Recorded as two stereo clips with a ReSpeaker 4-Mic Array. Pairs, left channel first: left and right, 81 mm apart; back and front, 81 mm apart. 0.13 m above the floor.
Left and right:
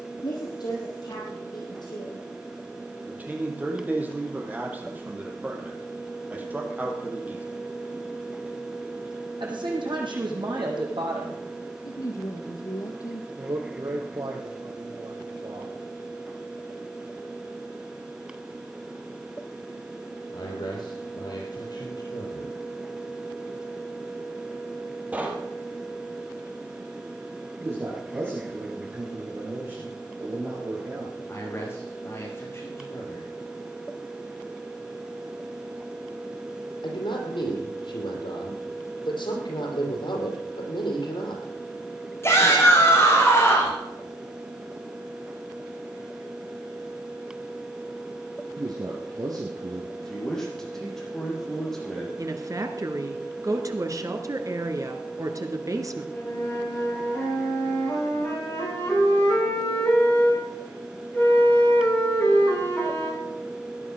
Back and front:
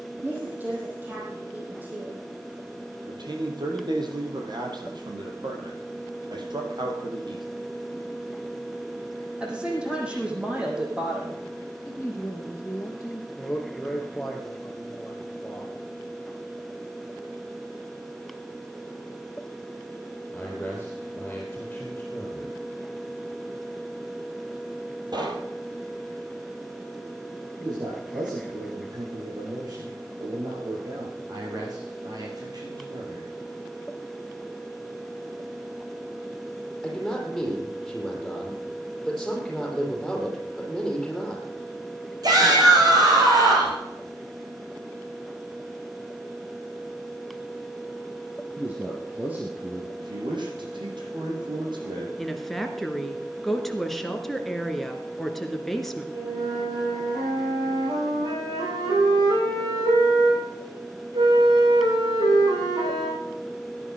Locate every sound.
0.2 s a woman speaking: 65° left, 5 m
3.0 s a man speaking: 20° right, 3.5 m
9.4 s a woman speaking: 80° right, 5 m
11.8 s a woman speaking: 105° left, 2.5 m
13.4 s a man speaking: 95° right, 4 m
20.3 s a man speaking: 105° left, 3.5 m
25.1 s knocking: 20° right, 3 m
27.6 s a man speaking: 30° right, 6 m
31.3 s a man speaking: 30° left, 7 m
36.8 s a man speaking: 95° left, 4.5 m
42.2 s a shout: 35° left, 6 m
48.6 s a man speaking: 70° right, 2 m
50.0 s a man speaking: 5° left, 5.5 m
52.2 s a woman speaking: 95° right, 1.9 m
56.1 s a flute: 20° left, 9.5 m